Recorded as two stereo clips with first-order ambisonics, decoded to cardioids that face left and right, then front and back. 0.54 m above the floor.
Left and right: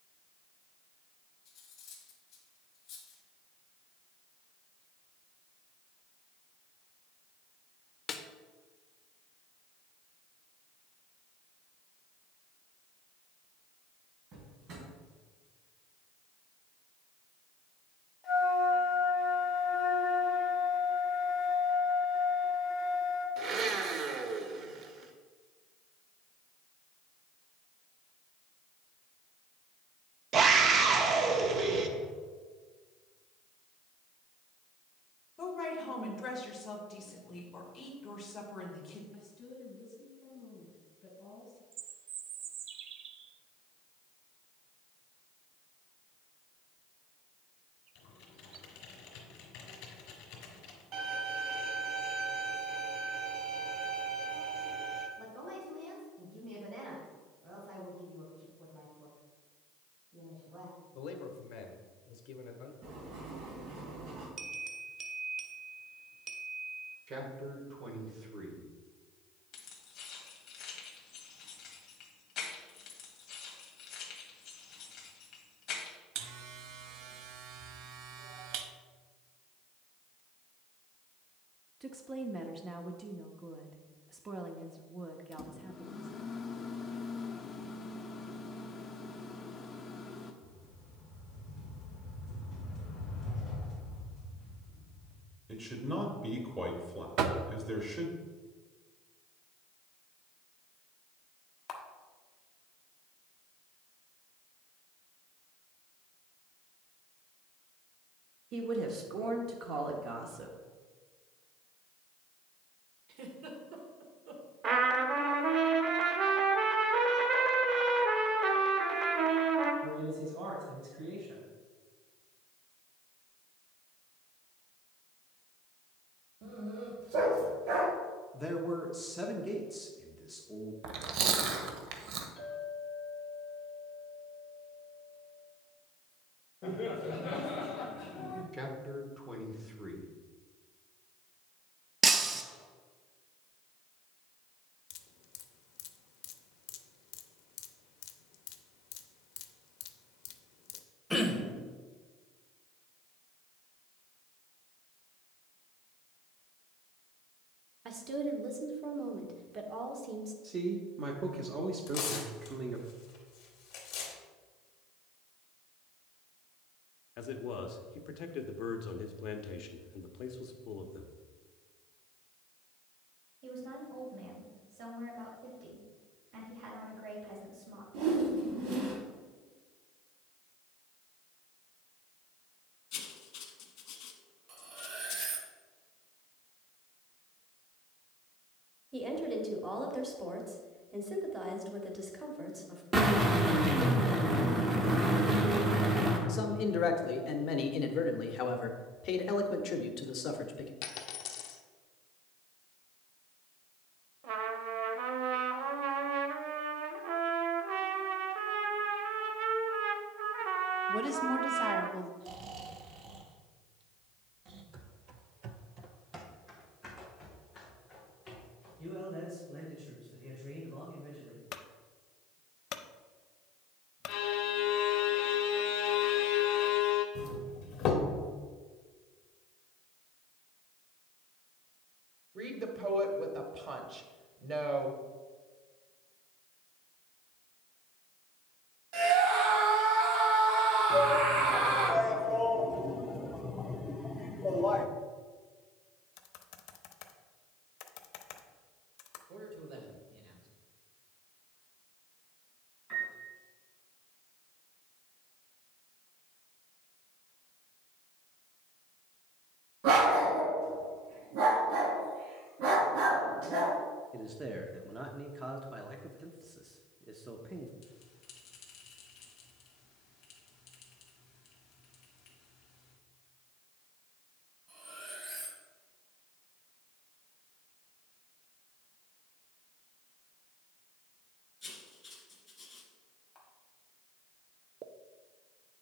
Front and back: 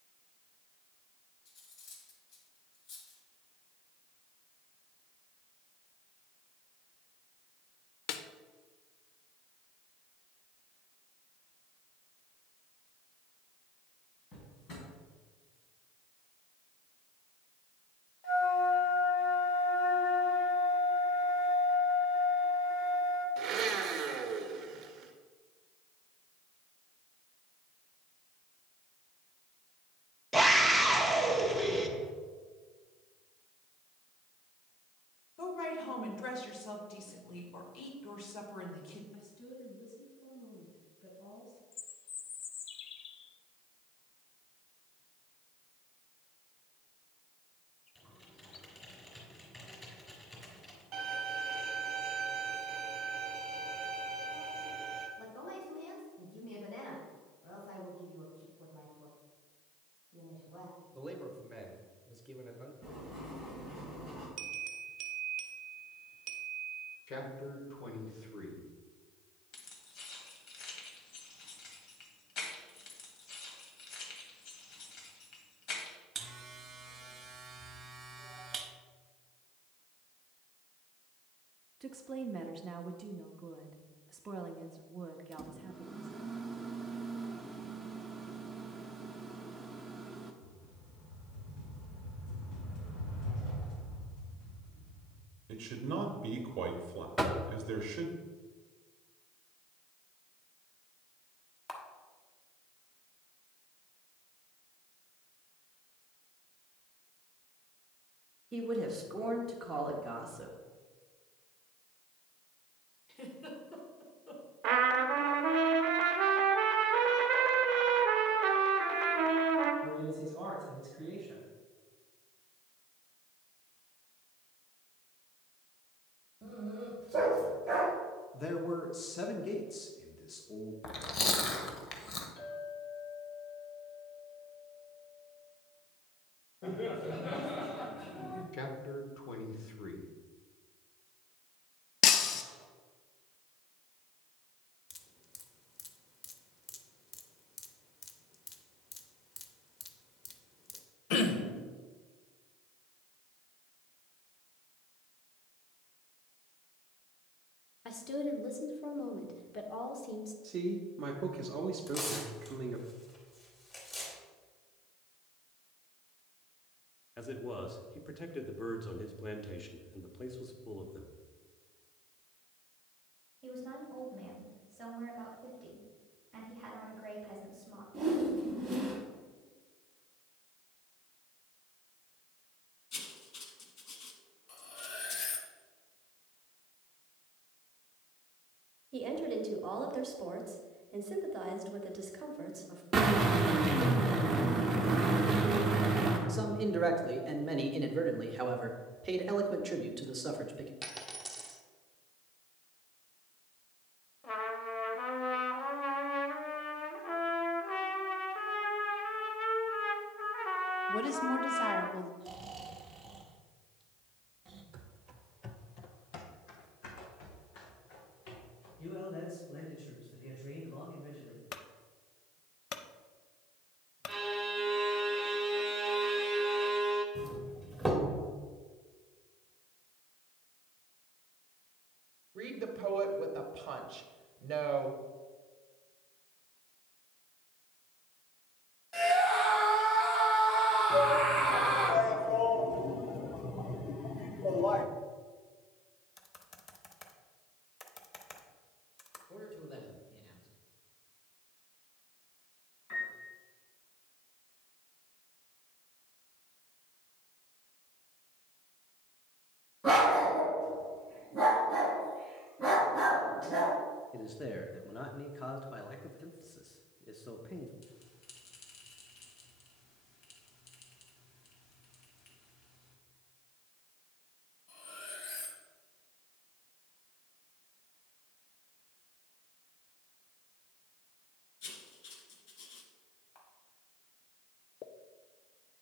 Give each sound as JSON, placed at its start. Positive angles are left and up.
{"t": 1.4, "sound": "cutlery clinking", "azimuth_deg": 35, "distance_m": 2.0}
{"t": 8.1, "sound": "a snare drum", "azimuth_deg": 20, "distance_m": 0.7}
{"t": 14.3, "sound": "a drawer", "azimuth_deg": -45, "distance_m": 3.0}
{"t": 18.2, "sound": "a flute", "azimuth_deg": 20, "distance_m": 1.4}
{"t": 23.4, "sound": "a blender", "azimuth_deg": -135, "distance_m": 1.0}
{"t": 30.3, "sound": "a scream", "azimuth_deg": -90, "distance_m": 0.8}
{"t": 35.4, "sound": "a woman speaking", "azimuth_deg": 25, "distance_m": 1.9}
{"t": 39.1, "sound": "a woman speaking", "azimuth_deg": 15, "distance_m": 4.0}
{"t": 41.7, "sound": "a bird", "azimuth_deg": -50, "distance_m": 0.6}
{"t": 48.0, "sound": "typing on a keyboard", "azimuth_deg": 80, "distance_m": 2.5}
{"t": 50.9, "sound": "a violin", "azimuth_deg": -130, "distance_m": 2.5}
{"t": 55.2, "sound": "a woman speaking", "azimuth_deg": -25, "distance_m": 4.0}
{"t": 60.9, "sound": "a man speaking", "azimuth_deg": 90, "distance_m": 1.4}
{"t": 62.8, "sound": "writing", "azimuth_deg": -65, "distance_m": 3.0}
{"t": 64.4, "sound": "a bell", "azimuth_deg": -140, "distance_m": 0.9}
{"t": 67.1, "sound": "a man speaking", "azimuth_deg": -40, "distance_m": 2.5}
{"t": 69.5, "sound": "keys jangling", "azimuth_deg": 40, "distance_m": 1.8}
{"t": 76.2, "sound": "a buzzer", "azimuth_deg": -110, "distance_m": 0.8}
{"t": 81.8, "sound": "a woman speaking", "azimuth_deg": -130, "distance_m": 0.7}
{"t": 85.3, "sound": "a microwave", "azimuth_deg": 115, "distance_m": 0.7}
{"t": 90.4, "sound": "a rattle", "azimuth_deg": 20, "distance_m": 3.0}
{"t": 95.5, "sound": "a man speaking", "azimuth_deg": -165, "distance_m": 1.0}
{"t": 97.2, "sound": "knocking", "azimuth_deg": -85, "distance_m": 0.7}
{"t": 101.7, "sound": "a camera shutter", "azimuth_deg": 65, "distance_m": 1.3}
{"t": 108.5, "sound": "a woman speaking", "azimuth_deg": -95, "distance_m": 1.1}
{"t": 113.1, "sound": "a giggle", "azimuth_deg": -75, "distance_m": 1.4}
{"t": 114.6, "sound": "a trumpet", "azimuth_deg": -145, "distance_m": 0.9}
{"t": 119.8, "sound": "a man speaking", "azimuth_deg": -115, "distance_m": 3.0}
{"t": 126.4, "sound": "a dog barking", "azimuth_deg": -90, "distance_m": 4.0}
{"t": 128.3, "sound": "a man speaking", "azimuth_deg": 5, "distance_m": 0.9}
{"t": 130.8, "sound": "chewing", "azimuth_deg": -60, "distance_m": 1.1}
{"t": 132.4, "sound": "a clink", "azimuth_deg": 15, "distance_m": 4.0}
{"t": 136.6, "sound": "laughter", "azimuth_deg": 35, "distance_m": 2.5}
{"t": 138.5, "sound": "a man speaking", "azimuth_deg": -10, "distance_m": 1.4}
{"t": 142.0, "sound": "breaking glass", "azimuth_deg": -25, "distance_m": 0.7}
{"t": 144.9, "sound": "dripping", "azimuth_deg": 70, "distance_m": 0.7}
{"t": 151.1, "sound": "throat clearing", "azimuth_deg": 0, "distance_m": 1.0}
{"t": 157.8, "sound": "a woman speaking", "azimuth_deg": -45, "distance_m": 1.3}
{"t": 160.4, "sound": "a man speaking", "azimuth_deg": -130, "distance_m": 0.9}
{"t": 161.9, "sound": "tearing paper", "azimuth_deg": 65, "distance_m": 2.5}
{"t": 167.2, "sound": "a man speaking", "azimuth_deg": 75, "distance_m": 1.0}
{"t": 173.4, "sound": "a woman speaking", "azimuth_deg": -90, "distance_m": 2.5}
{"t": 177.9, "sound": "a whoosh", "azimuth_deg": -105, "distance_m": 3.5}
{"t": 182.9, "sound": "writing", "azimuth_deg": 55, "distance_m": 1.1}
{"t": 184.5, "sound": "cutlery clinking", "azimuth_deg": -40, "distance_m": 1.5}
{"t": 188.9, "sound": "a woman speaking", "azimuth_deg": -160, "distance_m": 1.3}
{"t": 192.9, "sound": "a drill", "azimuth_deg": -135, "distance_m": 1.3}
{"t": 196.3, "sound": "a man speaking", "azimuth_deg": 115, "distance_m": 0.9}
{"t": 200.8, "sound": "a dropped coin", "azimuth_deg": 85, "distance_m": 1.0}
{"t": 204.2, "sound": "a trumpet", "azimuth_deg": -70, "distance_m": 0.9}
{"t": 210.9, "sound": "a woman speaking", "azimuth_deg": -10, "distance_m": 0.8}
{"t": 212.2, "sound": "snoring", "azimuth_deg": -110, "distance_m": 0.9}
{"t": 214.7, "sound": "running footsteps", "azimuth_deg": -135, "distance_m": 1.2}
{"t": 218.8, "sound": "a man speaking", "azimuth_deg": -25, "distance_m": 2.0}
{"t": 221.5, "sound": "a clunk", "azimuth_deg": 45, "distance_m": 0.6}
{"t": 224.1, "sound": "a violin", "azimuth_deg": 100, "distance_m": 0.9}
{"t": 227.2, "sound": "a doorbell", "azimuth_deg": 90, "distance_m": 1.5}
{"t": 232.3, "sound": "a woman speaking", "azimuth_deg": -145, "distance_m": 1.3}
{"t": 238.9, "sound": "a scream", "azimuth_deg": -85, "distance_m": 3.0}
{"t": 240.9, "sound": "a shout", "azimuth_deg": 15, "distance_m": 0.8}
{"t": 246.2, "sound": "typing on a keyboard", "azimuth_deg": 70, "distance_m": 0.8}
{"t": 249.3, "sound": "a man speaking", "azimuth_deg": -70, "distance_m": 2.5}
{"t": 252.9, "sound": "a piano", "azimuth_deg": -40, "distance_m": 4.0}
{"t": 259.8, "sound": "a dog barking", "azimuth_deg": -90, "distance_m": 3.0}
{"t": 264.1, "sound": "a man speaking", "azimuth_deg": -45, "distance_m": 0.7}
{"t": 267.8, "sound": "a bell", "azimuth_deg": 40, "distance_m": 1.7}
{"t": 274.7, "sound": "cutlery clinking", "azimuth_deg": -20, "distance_m": 2.0}
{"t": 281.6, "sound": "writing", "azimuth_deg": 5, "distance_m": 1.9}
{"t": 283.4, "sound": "a camera shutter", "azimuth_deg": 5, "distance_m": 2.5}
{"t": 284.8, "sound": "a pop", "azimuth_deg": -45, "distance_m": 0.5}